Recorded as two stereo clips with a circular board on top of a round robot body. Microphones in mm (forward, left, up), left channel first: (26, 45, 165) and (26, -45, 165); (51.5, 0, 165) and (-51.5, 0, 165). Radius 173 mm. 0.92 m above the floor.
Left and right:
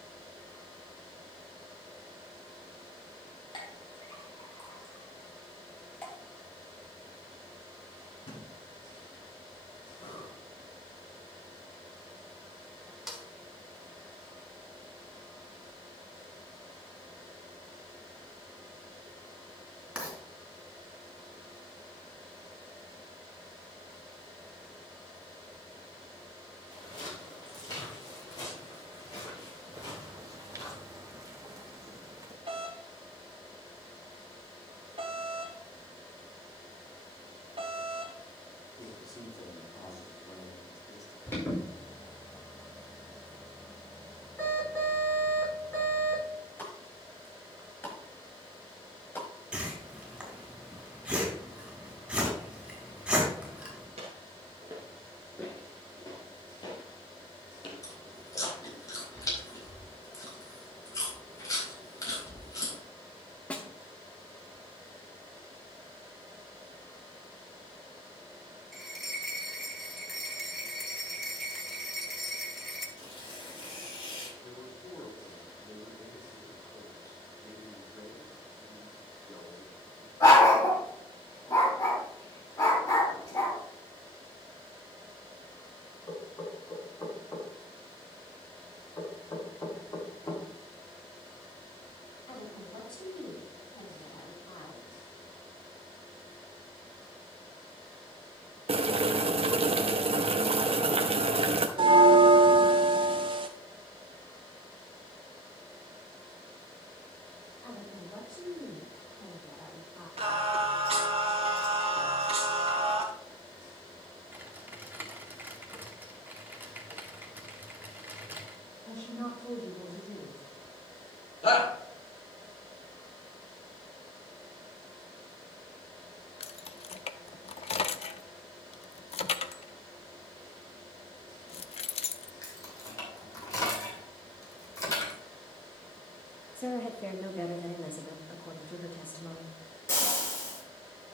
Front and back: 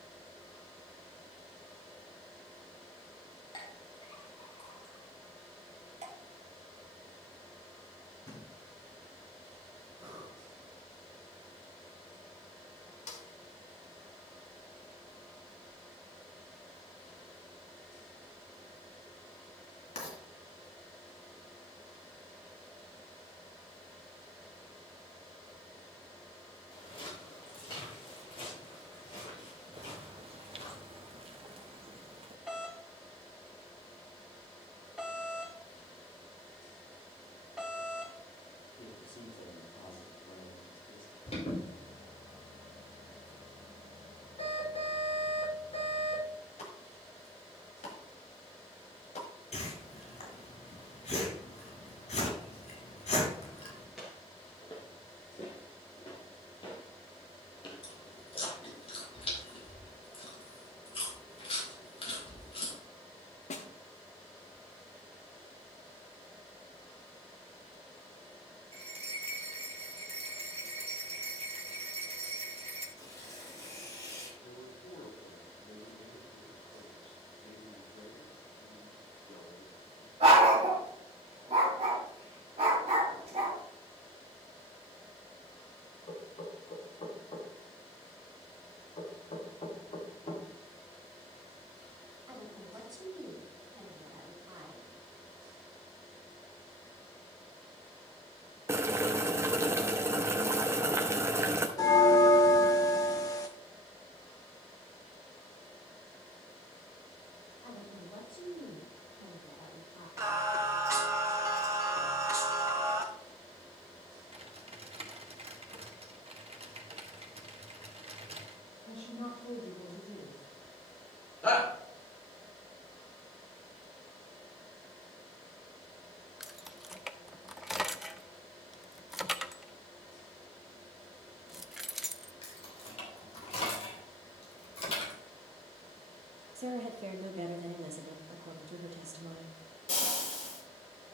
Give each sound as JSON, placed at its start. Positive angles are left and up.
{"t": 3.5, "sound": "a clink", "azimuth_deg": 50, "distance_m": 4.0}
{"t": 6.0, "sound": "dripping", "azimuth_deg": 165, "distance_m": 1.4}
{"t": 8.3, "sound": "a thud", "azimuth_deg": 55, "distance_m": 5.0}
{"t": 10.0, "sound": "breathing", "azimuth_deg": 120, "distance_m": 2.0}
{"t": 13.1, "sound": "a snare drum", "azimuth_deg": -5, "distance_m": 1.2}
{"t": 19.9, "sound": "writing", "azimuth_deg": -15, "distance_m": 3.0}
{"t": 26.7, "sound": "footsteps", "azimuth_deg": 50, "distance_m": 4.0}
{"t": 29.7, "sound": "a bird", "azimuth_deg": -145, "distance_m": 1.1}
{"t": 32.5, "sound": "a doorbell", "azimuth_deg": -100, "distance_m": 2.5}
{"t": 38.8, "sound": "a man speaking", "azimuth_deg": 35, "distance_m": 4.5}
{"t": 41.3, "sound": "an alarm", "azimuth_deg": 25, "distance_m": 5.5}
{"t": 46.6, "sound": "a pop", "azimuth_deg": 20, "distance_m": 1.3}
{"t": 49.5, "sound": "a whoosh", "azimuth_deg": -10, "distance_m": 4.5}
{"t": 54.0, "sound": "footsteps", "azimuth_deg": -95, "distance_m": 1.2}
{"t": 57.8, "sound": "chewing", "azimuth_deg": 35, "distance_m": 4.5}
{"t": 63.5, "sound": "a snare drum", "azimuth_deg": 15, "distance_m": 0.8}
{"t": 68.7, "sound": "a bell", "azimuth_deg": 180, "distance_m": 1.8}
{"t": 73.0, "sound": "tearing paper", "azimuth_deg": 60, "distance_m": 6.0}
{"t": 74.4, "sound": "a man speaking", "azimuth_deg": 25, "distance_m": 4.5}
{"t": 80.2, "sound": "a dog barking", "azimuth_deg": 145, "distance_m": 2.5}
{"t": 86.1, "sound": "knocking", "azimuth_deg": 35, "distance_m": 2.5}
{"t": 92.3, "sound": "a woman speaking", "azimuth_deg": 125, "distance_m": 5.0}
{"t": 98.7, "sound": "boiling", "azimuth_deg": -110, "distance_m": 0.8}
{"t": 101.8, "sound": "a bell", "azimuth_deg": -60, "distance_m": 0.5}
{"t": 107.6, "sound": "a woman speaking", "azimuth_deg": 45, "distance_m": 5.5}
{"t": 110.2, "sound": "singing", "azimuth_deg": -115, "distance_m": 1.3}
{"t": 114.3, "sound": "typing on a keyboard", "azimuth_deg": -160, "distance_m": 1.7}
{"t": 118.8, "sound": "a woman speaking", "azimuth_deg": 20, "distance_m": 4.0}
{"t": 121.4, "sound": "a shout", "azimuth_deg": 80, "distance_m": 3.5}
{"t": 126.4, "sound": "keys jangling", "azimuth_deg": 95, "distance_m": 0.6}
{"t": 132.4, "sound": "keys jangling", "azimuth_deg": 30, "distance_m": 3.0}
{"t": 136.6, "sound": "a woman speaking", "azimuth_deg": 160, "distance_m": 1.2}
{"t": 139.9, "sound": "frying", "azimuth_deg": 25, "distance_m": 4.5}